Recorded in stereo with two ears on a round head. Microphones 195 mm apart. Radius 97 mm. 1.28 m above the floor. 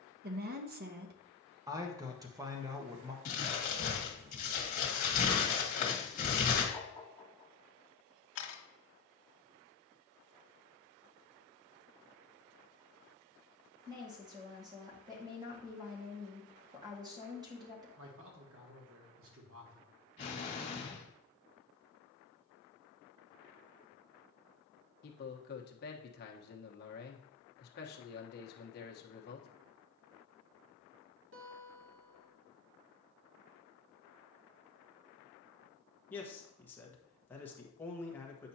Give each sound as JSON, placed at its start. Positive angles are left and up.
{"t": 0.2, "sound": "a woman speaking", "side_deg": -45, "distance_m": 0.8}
{"t": 1.7, "sound": "a man speaking", "side_deg": -15, "distance_m": 1.1}
{"t": 3.2, "sound": "crumpling", "side_deg": 35, "distance_m": 1.7}
{"t": 6.7, "sound": "tapping", "side_deg": 10, "distance_m": 1.4}
{"t": 8.3, "sound": "a camera shutter", "side_deg": 60, "distance_m": 1.5}
{"t": 13.9, "sound": "a woman speaking", "side_deg": -20, "distance_m": 1.7}
{"t": 18.0, "sound": "a man speaking", "side_deg": -65, "distance_m": 1.1}
{"t": 20.2, "sound": "an explosion", "side_deg": 25, "distance_m": 1.9}
{"t": 25.0, "sound": "a man speaking", "side_deg": 45, "distance_m": 1.2}
{"t": 31.3, "sound": "a guitar", "side_deg": -55, "distance_m": 1.4}
{"t": 36.1, "sound": "a man speaking", "side_deg": 10, "distance_m": 1.2}